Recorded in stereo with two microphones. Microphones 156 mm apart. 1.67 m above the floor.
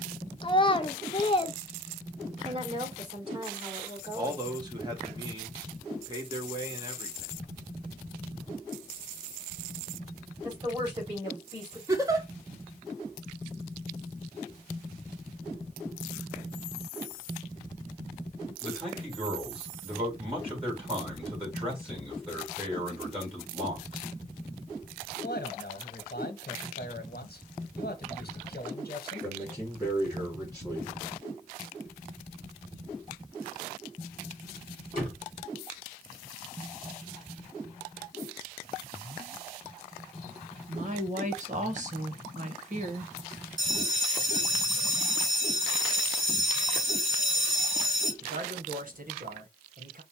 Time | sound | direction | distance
0.4 | a child speaking | 30° left (ahead or behind) | 0.5 m
2.3 | a woman speaking | 30° right (ahead or behind) | 4 m
4.2 | a man speaking | 25° right (ahead or behind) | 1.5 m
10.4 | a woman speaking | 30° right (ahead or behind) | 3.5 m
11.9 | a giggle | 20° right (ahead or behind) | 1.3 m
18.6 | a man speaking | 35° right (ahead or behind) | 4 m
25.2 | a man speaking | 70° left (ahead or behind) | 1.2 m
29.2 | a man speaking | 25° right (ahead or behind) | 3.5 m
34.9 | a door slam | 35° right (ahead or behind) | 3 m
40.7 | a woman speaking | 50° right (ahead or behind) | 1.3 m
43.6 | a bell | 25° right (ahead or behind) | 3 m
48.2 | a man speaking | 60° right (ahead or behind) | 1.2 m